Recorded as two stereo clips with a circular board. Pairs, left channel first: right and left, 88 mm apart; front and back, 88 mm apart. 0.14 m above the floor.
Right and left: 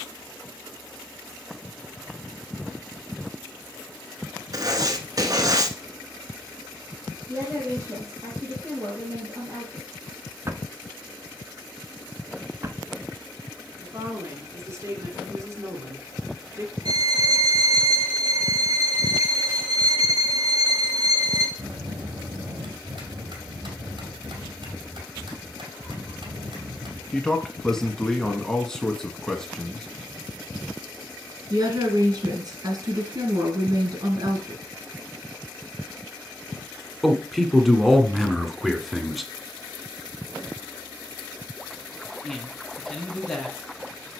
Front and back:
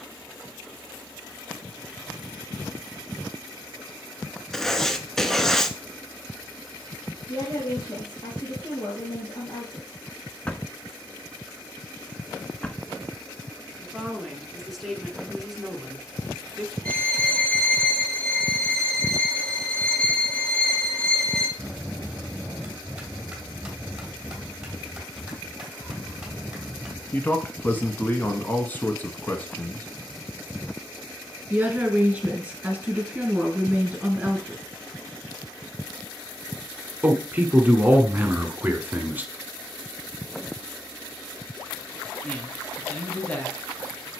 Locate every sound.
4.5 s writing: 85° left, 0.9 m
7.3 s a woman speaking: 35° left, 3.5 m
10.5 s a drawer: 65° left, 0.8 m
13.8 s a woman speaking: 90° left, 1.9 m
16.9 s a violin: 75° left, 2 m
21.6 s a bell: 100° left, 2 m
27.1 s a man speaking: 15° right, 1.4 m
31.5 s a woman speaking: 110° left, 2.5 m
37.0 s a man speaking: straight behind, 1.1 m
42.2 s a man speaking: 10° right, 1.1 m